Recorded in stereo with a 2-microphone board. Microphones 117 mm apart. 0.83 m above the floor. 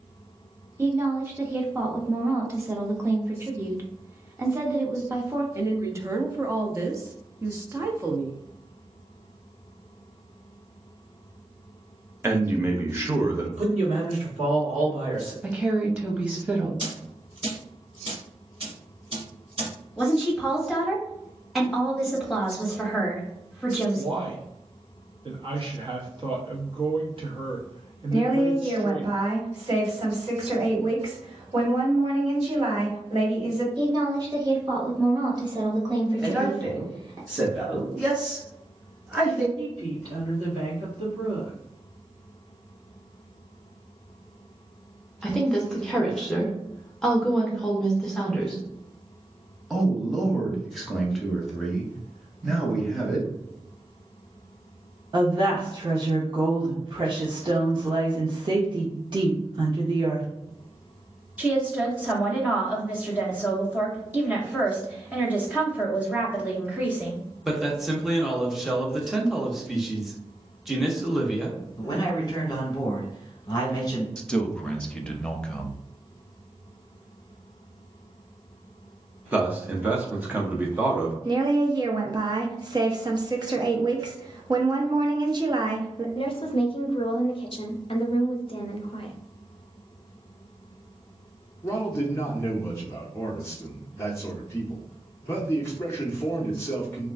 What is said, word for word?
He acknowledged that he had fought with Marat to settle the claim for tribute, and said that it was by force. And in return for all this, you stifle me. And you may be sure that... Couldn't you manage to fall all by yourself? I carried Toby's fiddle. Wasn't she Paul's daughter? And all this applause was for her, for Josie. Why? Then I should have thought of going to her. Nearly a year went by, save some six or eight weeks, when one morning in July, Lady Isabel... He acknowledged that he had fought with Marat to settle the claim for tribute. And I think, said Ballou, yes, I think... He peeped under the bank of the brook. I think that's the carriage, sir. I'll go and call Mister Saunders. Oh, Lord, exclaimed two or three. Now we have it. A vast treasure of gold and precious stones lies in safety deep under the earth. She had stood somewhat in awe of Mister Dennis Oglethorpe, even at first, and her discomfort was rapidly increasing. But that's simply an olive shell of the tent olive species, genus Olivia. When I returned on board, I mentioned... Still, Kerensky did not come. Thus, investments come to be thought of. Nearly a year went by, save some six or eight weeks, when one morning in July... The nurse was making gruel in the kitchen, and the room was dim and quiet. Ronald did not know much about artists and that sort of people, but the expression formed itself...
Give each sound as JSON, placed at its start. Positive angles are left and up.
{"t": 0.8, "sound": "a woman speaking", "side_deg": -20, "distance_m": 0.6}
{"t": 5.5, "sound": "a woman speaking", "side_deg": -25, "distance_m": 0.6}
{"t": 12.2, "sound": "a man speaking", "side_deg": -20, "distance_m": 0.7}
{"t": 13.6, "sound": "a man speaking", "side_deg": -70, "distance_m": 1.3}
{"t": 15.4, "sound": "a woman speaking", "side_deg": -15, "distance_m": 0.7}
{"t": 16.8, "sound": "a dropped coin", "side_deg": -55, "distance_m": 1.4}
{"t": 20.0, "sound": "a woman speaking", "side_deg": -5, "distance_m": 1.3}
{"t": 24.0, "sound": "a man speaking", "side_deg": -50, "distance_m": 0.9}
{"t": 28.1, "sound": "a woman speaking", "side_deg": -60, "distance_m": 1.9}
{"t": 33.8, "sound": "a woman speaking", "side_deg": -40, "distance_m": 1.1}
{"t": 36.2, "sound": "a man speaking", "side_deg": -15, "distance_m": 1.2}
{"t": 39.6, "sound": "a woman speaking", "side_deg": -50, "distance_m": 1.3}
{"t": 45.2, "sound": "a woman speaking", "side_deg": 5, "distance_m": 0.7}
{"t": 49.7, "sound": "a man speaking", "side_deg": 0, "distance_m": 0.8}
{"t": 55.1, "sound": "a woman speaking", "side_deg": -40, "distance_m": 0.6}
{"t": 61.4, "sound": "a woman speaking", "side_deg": -15, "distance_m": 0.9}
{"t": 67.5, "sound": "a man speaking", "side_deg": 0, "distance_m": 0.7}
{"t": 71.8, "sound": "a man speaking", "side_deg": 35, "distance_m": 1.1}
{"t": 74.2, "sound": "a man speaking", "side_deg": 5, "distance_m": 0.5}
{"t": 79.3, "sound": "a man speaking", "side_deg": -15, "distance_m": 0.6}
{"t": 81.2, "sound": "a woman speaking", "side_deg": -35, "distance_m": 0.5}
{"t": 86.2, "sound": "a woman speaking", "side_deg": 50, "distance_m": 0.5}
{"t": 91.6, "sound": "a man speaking", "side_deg": 20, "distance_m": 0.6}